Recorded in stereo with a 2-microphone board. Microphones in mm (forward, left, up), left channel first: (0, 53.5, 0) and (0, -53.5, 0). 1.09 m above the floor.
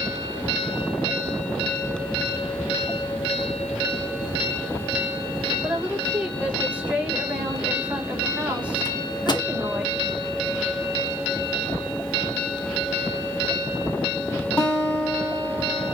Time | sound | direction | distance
5.6 | a woman speaking | 15° right (ahead or behind) | 1.4 m
8.8 | a microwave | 45° left (ahead or behind) | 0.5 m
14.6 | a guitar | 10° left (ahead or behind) | 1.5 m